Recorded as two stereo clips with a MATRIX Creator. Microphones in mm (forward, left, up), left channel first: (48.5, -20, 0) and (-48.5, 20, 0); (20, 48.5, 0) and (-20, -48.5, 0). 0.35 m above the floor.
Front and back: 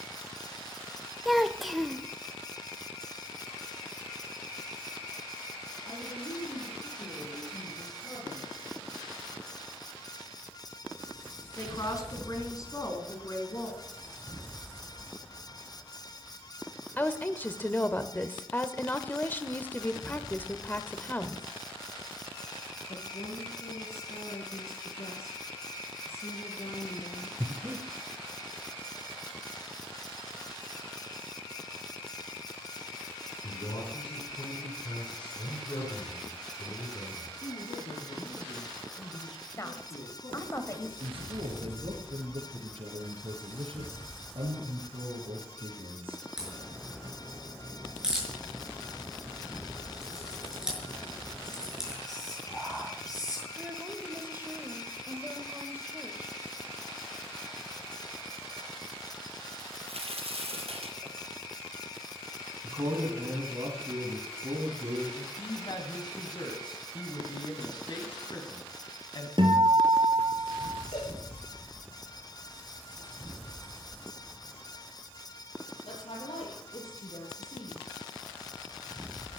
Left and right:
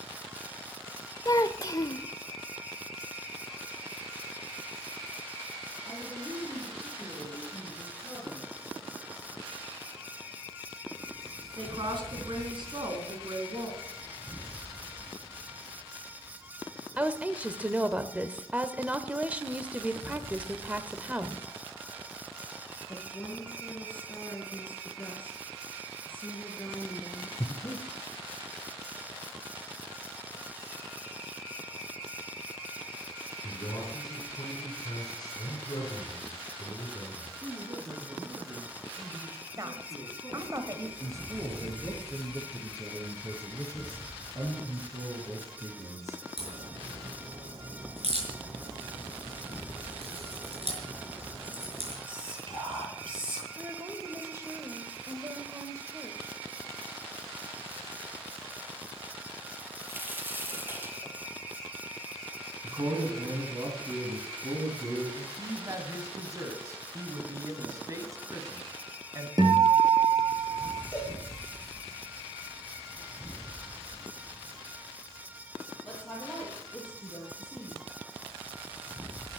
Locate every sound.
1.2 s a child speaking: 70° left, 0.5 m
5.8 s a woman speaking: 40° right, 7.5 m
11.6 s a woman speaking: 75° right, 4 m
17.0 s a woman speaking: 60° right, 1.0 m
22.9 s a woman speaking: 10° right, 5.5 m
27.4 s breathing: 105° left, 1.0 m
33.4 s a man speaking: 20° left, 4.5 m
37.4 s a man speaking: 50° right, 4.5 m
39.6 s a woman speaking: 70° right, 1.9 m
41.0 s a man speaking: 175° right, 6 m
46.4 s a crack: 120° right, 5.5 m
52.1 s whispering: 75° right, 9 m
53.6 s a woman speaking: 150° right, 1.3 m
59.6 s a crack: 175° left, 6 m
62.6 s a man speaking: 160° right, 3 m
65.1 s a woman speaking: 60° right, 3 m
69.4 s a guitar: 165° right, 3 m
70.9 s a cowbell: straight ahead, 8.5 m
75.8 s a woman speaking: 10° right, 10 m